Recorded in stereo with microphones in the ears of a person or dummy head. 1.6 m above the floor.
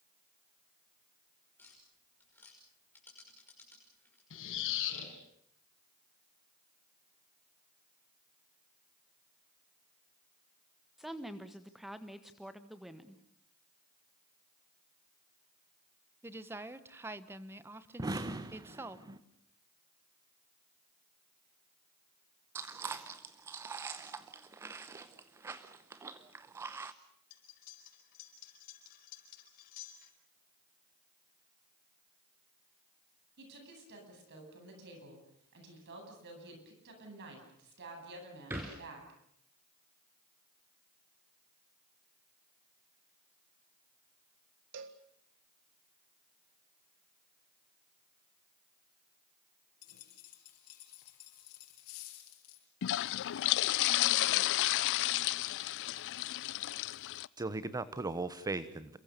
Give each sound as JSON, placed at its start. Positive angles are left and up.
{"t": 1.6, "sound": "tapping", "side_deg": 10, "distance_m": 5.5}
{"t": 4.3, "sound": "a squeak", "side_deg": 70, "distance_m": 5.0}
{"t": 11.0, "sound": "a woman speaking", "side_deg": -5, "distance_m": 1.7}
{"t": 16.2, "sound": "a woman speaking", "side_deg": -15, "distance_m": 1.4}
{"t": 18.0, "sound": "an explosion", "side_deg": -20, "distance_m": 1.2}
{"t": 22.6, "sound": "chewing", "side_deg": -10, "distance_m": 0.7}
{"t": 27.3, "sound": "cutlery clinking", "side_deg": 50, "distance_m": 5.0}
{"t": 33.4, "sound": "a woman speaking", "side_deg": -60, "distance_m": 9.5}
{"t": 38.5, "sound": "a thud", "side_deg": -5, "distance_m": 1.6}
{"t": 44.7, "sound": "a cowbell", "side_deg": -65, "distance_m": 1.5}
{"t": 49.8, "sound": "a dropped coin", "side_deg": 75, "distance_m": 5.0}
{"t": 52.8, "sound": "a toilet flushing", "side_deg": 60, "distance_m": 0.6}
{"t": 57.4, "sound": "a man speaking", "side_deg": -20, "distance_m": 1.3}